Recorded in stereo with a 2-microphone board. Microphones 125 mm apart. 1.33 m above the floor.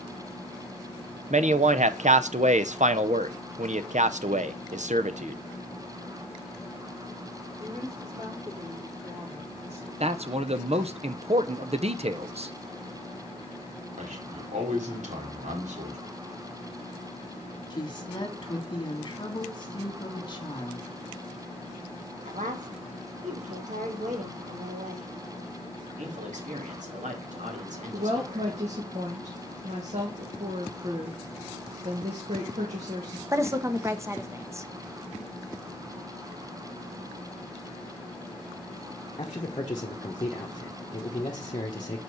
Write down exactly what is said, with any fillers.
Many a one hath cast away his final word, when he hath cast away his servitude. That's one of the most important of the details. I should be always in time, I'm certain. She slept with the untroubled sleep of a child. At last, he became tired waiting and went away. Painful experience, alike to audience and to wealth might disappoint, myself a poorer crew, than this great purchaser's. Let us look on the bright side of things. After the purchase of a complete outfit, it will be necessary to say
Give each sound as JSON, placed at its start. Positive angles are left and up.
{"t": 1.3, "sound": "a man speaking", "side_deg": -75, "distance_m": 0.7}
{"t": 7.6, "sound": "a woman speaking", "side_deg": -65, "distance_m": 3.5}
{"t": 10.0, "sound": "a man speaking", "side_deg": -55, "distance_m": 0.7}
{"t": 14.0, "sound": "a man speaking", "side_deg": -75, "distance_m": 3.0}
{"t": 17.7, "sound": "a woman speaking", "side_deg": 35, "distance_m": 2.0}
{"t": 22.2, "sound": "a woman speaking", "side_deg": -85, "distance_m": 1.7}
{"t": 26.0, "sound": "a man speaking", "side_deg": -75, "distance_m": 2.5}
{"t": 27.9, "sound": "a woman speaking", "side_deg": -60, "distance_m": 1.8}
{"t": 33.3, "sound": "a woman speaking", "side_deg": -25, "distance_m": 0.8}
{"t": 39.2, "sound": "a man speaking", "side_deg": 40, "distance_m": 1.1}